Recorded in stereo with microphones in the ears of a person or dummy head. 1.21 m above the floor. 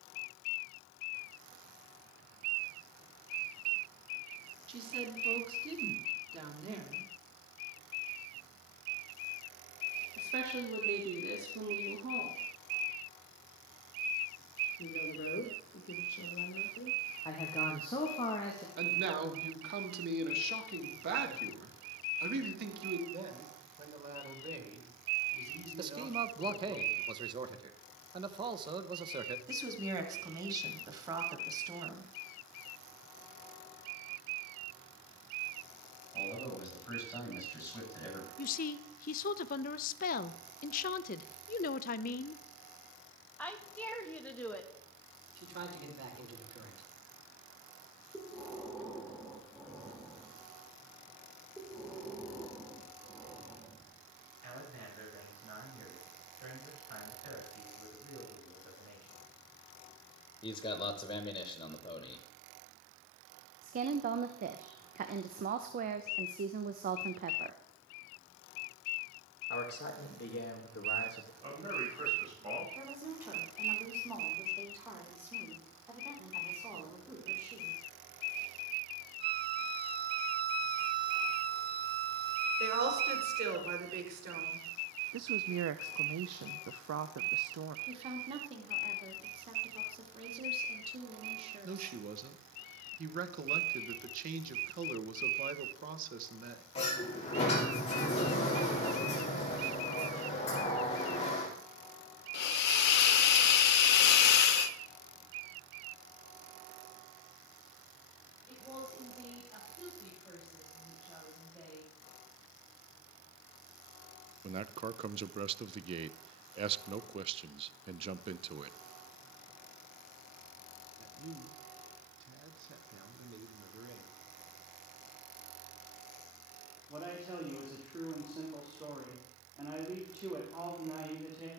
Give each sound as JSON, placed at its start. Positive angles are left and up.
{"t": 4.7, "sound": "a woman speaking", "side_deg": -30, "distance_m": 1.6}
{"t": 10.2, "sound": "a woman speaking", "side_deg": -60, "distance_m": 1.6}
{"t": 14.8, "sound": "a woman speaking", "side_deg": 65, "distance_m": 1.2}
{"t": 17.2, "sound": "a man speaking", "side_deg": 25, "distance_m": 1.3}
{"t": 18.8, "sound": "a man speaking", "side_deg": -55, "distance_m": 2.0}
{"t": 23.1, "sound": "a man speaking", "side_deg": -35, "distance_m": 2.5}
{"t": 25.8, "sound": "a man speaking", "side_deg": -20, "distance_m": 0.8}
{"t": 29.5, "sound": "a woman speaking", "side_deg": -20, "distance_m": 1.9}
{"t": 36.1, "sound": "a man speaking", "side_deg": 15, "distance_m": 7.5}
{"t": 38.4, "sound": "a woman speaking", "side_deg": 50, "distance_m": 0.6}
{"t": 43.4, "sound": "a woman speaking", "side_deg": 5, "distance_m": 1.4}
{"t": 45.4, "sound": "a man speaking", "side_deg": -65, "distance_m": 3.5}
{"t": 48.1, "sound": "breathing", "side_deg": -5, "distance_m": 1.5}
{"t": 54.4, "sound": "a man speaking", "side_deg": -45, "distance_m": 7.5}
{"t": 60.4, "sound": "a man speaking", "side_deg": 30, "distance_m": 1.2}
{"t": 63.6, "sound": "a woman speaking", "side_deg": -50, "distance_m": 0.8}
{"t": 69.5, "sound": "a man speaking", "side_deg": 55, "distance_m": 2.0}
{"t": 71.4, "sound": "a man speaking", "side_deg": -40, "distance_m": 8.0}
{"t": 72.8, "sound": "a woman speaking", "side_deg": -15, "distance_m": 4.0}
{"t": 79.2, "sound": "a violin", "side_deg": -25, "distance_m": 1.0}
{"t": 82.6, "sound": "a woman speaking", "side_deg": -55, "distance_m": 3.5}
{"t": 85.1, "sound": "a woman speaking", "side_deg": -75, "distance_m": 0.5}
{"t": 87.9, "sound": "a woman speaking", "side_deg": -30, "distance_m": 1.7}
{"t": 91.6, "sound": "a man speaking", "side_deg": -45, "distance_m": 1.0}
{"t": 96.8, "sound": "a sliding door", "side_deg": 30, "distance_m": 2.0}
{"t": 102.3, "sound": "a hiss", "side_deg": 65, "distance_m": 0.9}
{"t": 108.5, "sound": "a woman speaking", "side_deg": 5, "distance_m": 6.5}
{"t": 114.4, "sound": "a man speaking", "side_deg": -30, "distance_m": 0.6}
{"t": 121.0, "sound": "a man speaking", "side_deg": -60, "distance_m": 1.1}
{"t": 126.9, "sound": "a man speaking", "side_deg": -20, "distance_m": 2.0}